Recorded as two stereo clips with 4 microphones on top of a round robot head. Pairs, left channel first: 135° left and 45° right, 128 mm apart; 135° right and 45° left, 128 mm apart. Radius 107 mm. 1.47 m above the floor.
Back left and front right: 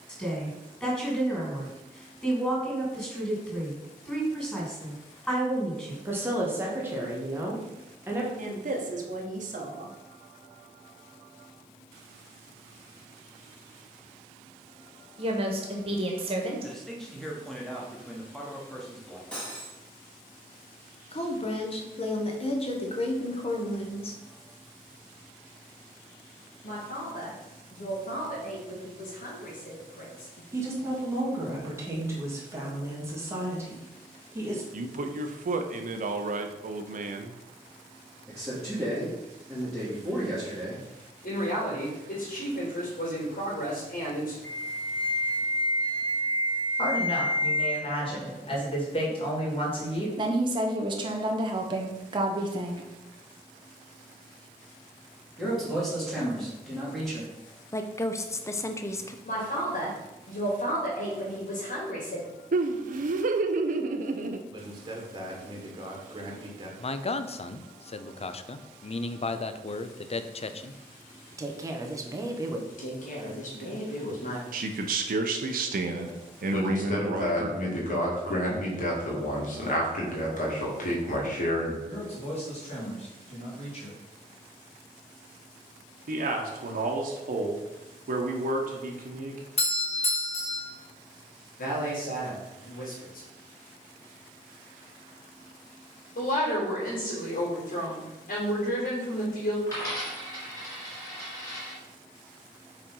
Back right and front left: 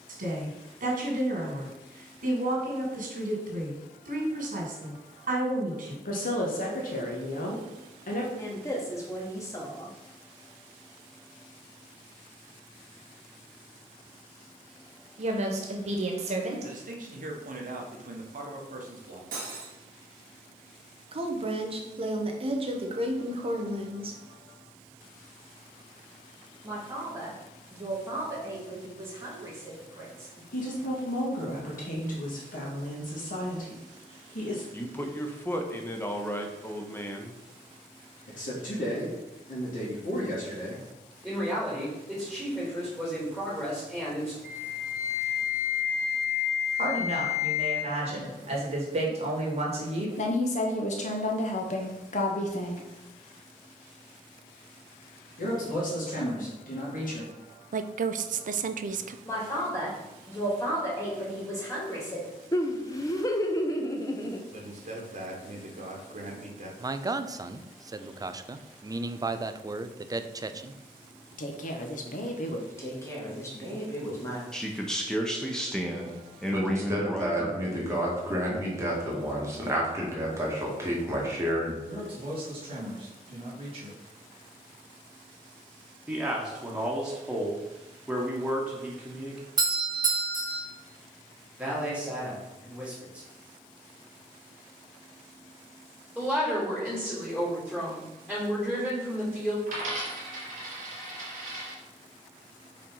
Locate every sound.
0.1 s a woman speaking: 55° left, 2.5 m
6.0 s a woman speaking: 120° right, 1.3 m
8.4 s a woman speaking: 65° right, 1.4 m
15.2 s a woman speaking: 5° left, 1.2 m
16.6 s a man speaking: 45° left, 1.2 m
19.3 s cutlery clinking: 50° left, 1.2 m
21.1 s a woman speaking: 90° left, 1.3 m
26.6 s a man speaking: 115° left, 1.8 m
30.5 s a woman speaking: 115° right, 1.9 m
34.7 s a man speaking: 60° right, 0.8 m
38.3 s a man speaking: 140° right, 2.5 m
41.2 s a man speaking: 135° left, 3 m
44.4 s a flute: 145° right, 3 m
46.8 s a woman speaking: 85° left, 2 m
50.2 s a woman speaking: 100° right, 0.8 m
55.4 s a man speaking: 135° right, 2.5 m
57.7 s a woman speaking: 65° left, 0.5 m
59.2 s a man speaking: 155° left, 2.5 m
62.5 s laughter: 70° right, 0.6 m
64.5 s a man speaking: 15° left, 1.1 m
66.8 s a man speaking: 105° left, 0.5 m
71.3 s a woman speaking: 110° right, 1.0 m
72.7 s a woman speaking: 155° left, 2 m
74.5 s a man speaking: 50° right, 0.8 m
76.5 s a man speaking: 115° left, 2 m
81.9 s a man speaking: 90° left, 2.5 m
86.1 s a man speaking: 40° right, 1.1 m
89.6 s a doorbell: 100° left, 2 m
91.6 s a man speaking: 125° left, 2.5 m
96.2 s a woman speaking: 135° left, 3 m
99.7 s a dropped coin: 65° left, 2.0 m